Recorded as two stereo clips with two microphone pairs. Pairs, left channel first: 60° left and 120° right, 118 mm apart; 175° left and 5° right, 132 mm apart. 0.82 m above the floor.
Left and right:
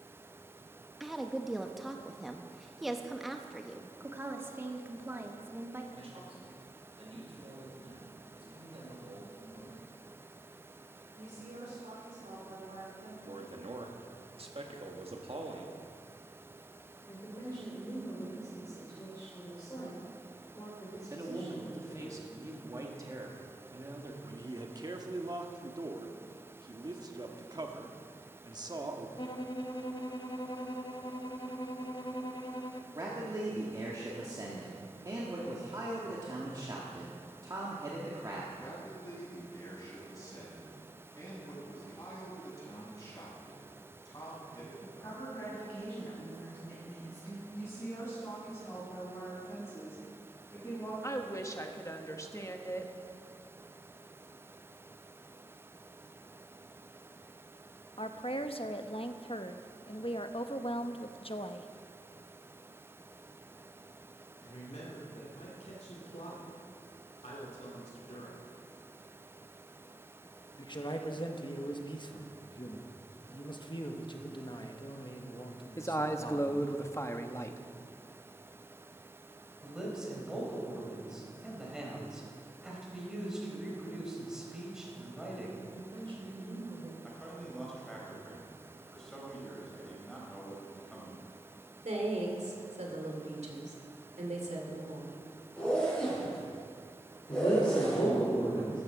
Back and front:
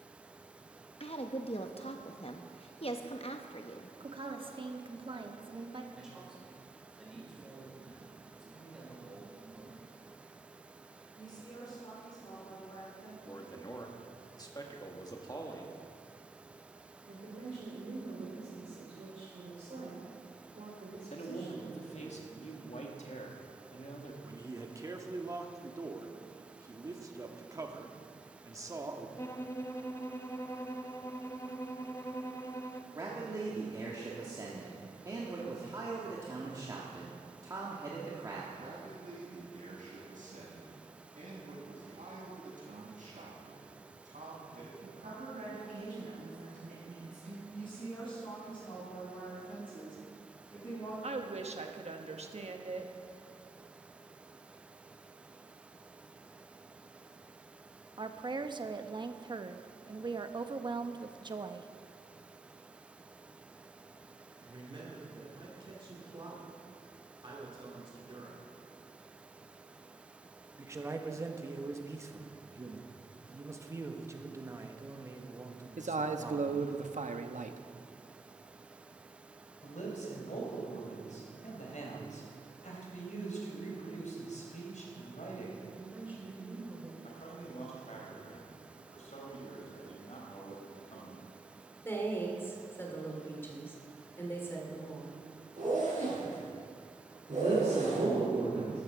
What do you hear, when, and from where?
1.0 s a woman speaking: 150° left, 0.6 m
4.0 s a woman speaking: 55° right, 1.2 m
5.9 s a man speaking: 90° right, 3.5 m
11.1 s a woman speaking: 130° right, 3 m
13.3 s a man speaking: 130° right, 1.6 m
17.1 s a woman speaking: straight ahead, 3 m
21.1 s a man speaking: straight behind, 1.8 m
24.2 s a man speaking: 70° right, 1.3 m
29.2 s a violin: 105° left, 0.5 m
32.9 s a man speaking: 65° right, 1.6 m
38.6 s a man speaking: 5° right, 6.5 m
44.8 s a woman speaking: 5° right, 5 m
47.5 s a woman speaking: 120° left, 6.5 m
51.0 s a woman speaking: straight ahead, 1.2 m
58.0 s a woman speaking: 40° left, 0.6 m
64.4 s a man speaking: 45° left, 2.5 m
70.6 s a man speaking: 50° left, 1.0 m
75.8 s a man speaking: 10° right, 0.9 m
79.6 s a man speaking: 155° left, 4 m
85.6 s a woman speaking: 80° right, 3.5 m
87.0 s a man speaking: 145° left, 4 m
91.8 s a woman speaking: 115° right, 2.5 m
95.5 s a zipper: 25° right, 6 m
97.3 s a man speaking: 15° left, 3 m